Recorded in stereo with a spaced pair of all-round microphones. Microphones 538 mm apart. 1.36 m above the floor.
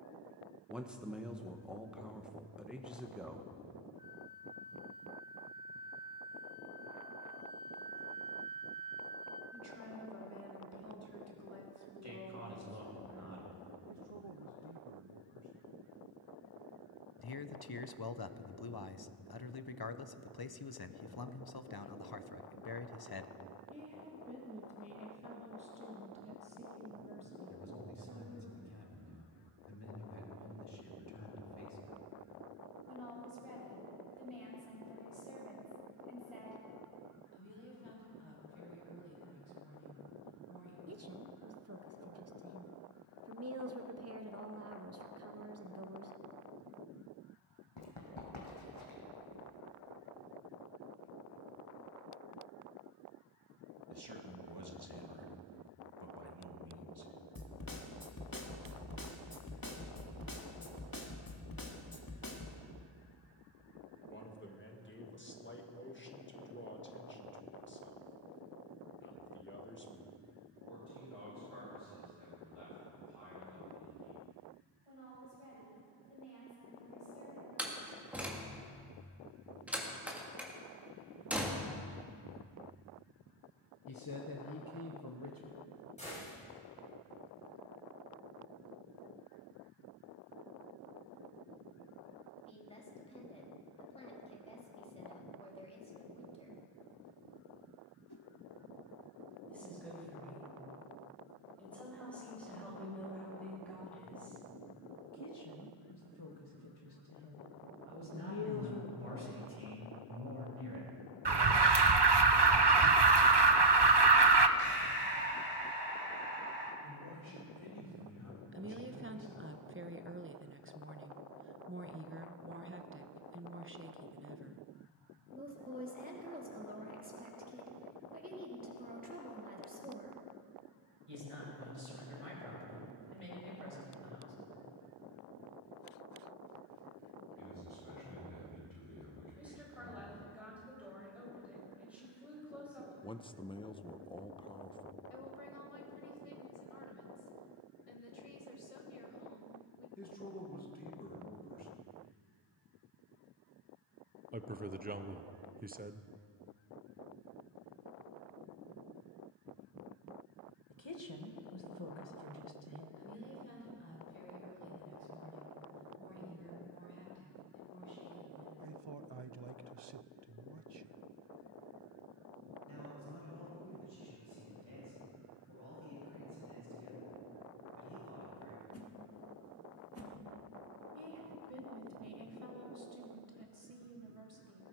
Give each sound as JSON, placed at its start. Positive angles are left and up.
{"t": 0.7, "sound": "a man speaking", "side_deg": 0, "distance_m": 1.1}
{"t": 4.0, "sound": "a flute", "side_deg": -70, "distance_m": 1.9}
{"t": 9.5, "sound": "a woman speaking", "side_deg": 30, "distance_m": 3.0}
{"t": 12.0, "sound": "a man speaking", "side_deg": -30, "distance_m": 3.0}
{"t": 13.9, "sound": "a man speaking", "side_deg": -65, "distance_m": 0.8}
{"t": 17.2, "sound": "a man speaking", "side_deg": 45, "distance_m": 0.7}
{"t": 23.7, "sound": "a woman speaking", "side_deg": -10, "distance_m": 1.3}
{"t": 27.5, "sound": "a man speaking", "side_deg": 45, "distance_m": 3.0}
{"t": 32.9, "sound": "a woman speaking", "side_deg": -65, "distance_m": 6.0}
{"t": 37.3, "sound": "a woman speaking", "side_deg": 60, "distance_m": 5.5}
{"t": 40.9, "sound": "a woman speaking", "side_deg": -30, "distance_m": 0.8}
{"t": 47.8, "sound": "running footsteps", "side_deg": 55, "distance_m": 2.5}
{"t": 53.9, "sound": "a man speaking", "side_deg": -45, "distance_m": 1.3}
{"t": 57.4, "sound": "a snare drum", "side_deg": 40, "distance_m": 1.6}
{"t": 64.1, "sound": "a man speaking", "side_deg": 20, "distance_m": 1.7}
{"t": 70.7, "sound": "a man speaking", "side_deg": 65, "distance_m": 8.0}
{"t": 74.8, "sound": "a woman speaking", "side_deg": -90, "distance_m": 7.5}
{"t": 77.6, "sound": "a door slam", "side_deg": 0, "distance_m": 2.0}
{"t": 83.9, "sound": "a man speaking", "side_deg": 40, "distance_m": 1.1}
{"t": 86.0, "sound": "a gunshot", "side_deg": 10, "distance_m": 7.5}
{"t": 92.5, "sound": "a woman speaking", "side_deg": 10, "distance_m": 3.0}
{"t": 98.1, "sound": "a whoosh", "side_deg": 45, "distance_m": 1.1}
{"t": 99.5, "sound": "a woman speaking", "side_deg": 0, "distance_m": 7.5}
{"t": 105.0, "sound": "a woman speaking", "side_deg": 45, "distance_m": 1.5}
{"t": 107.9, "sound": "a man speaking", "side_deg": -80, "distance_m": 5.0}
{"t": 111.2, "sound": "an alarm", "side_deg": -50, "distance_m": 0.8}
{"t": 114.6, "sound": "breathing", "side_deg": -70, "distance_m": 2.5}
{"t": 116.8, "sound": "a man speaking", "side_deg": 85, "distance_m": 5.0}
{"t": 118.5, "sound": "a woman speaking", "side_deg": -25, "distance_m": 0.8}
{"t": 125.3, "sound": "a woman speaking", "side_deg": -15, "distance_m": 3.0}
{"t": 131.1, "sound": "a man speaking", "side_deg": -70, "distance_m": 5.5}
{"t": 137.4, "sound": "a man speaking", "side_deg": 35, "distance_m": 8.0}
{"t": 139.4, "sound": "a woman speaking", "side_deg": -5, "distance_m": 6.0}
{"t": 143.0, "sound": "a man speaking", "side_deg": 10, "distance_m": 0.6}
{"t": 145.1, "sound": "a woman speaking", "side_deg": 85, "distance_m": 1.5}
{"t": 150.0, "sound": "a man speaking", "side_deg": 15, "distance_m": 2.0}
{"t": 154.3, "sound": "a man speaking", "side_deg": -15, "distance_m": 0.6}
{"t": 160.7, "sound": "a woman speaking", "side_deg": 55, "distance_m": 1.6}
{"t": 163.0, "sound": "a woman speaking", "side_deg": 20, "distance_m": 6.5}
{"t": 168.6, "sound": "a man speaking", "side_deg": -50, "distance_m": 0.5}
{"t": 172.7, "sound": "a man speaking", "side_deg": 55, "distance_m": 7.5}
{"t": 178.7, "sound": "a whoosh", "side_deg": 25, "distance_m": 1.5}
{"t": 180.9, "sound": "a woman speaking", "side_deg": -80, "distance_m": 2.5}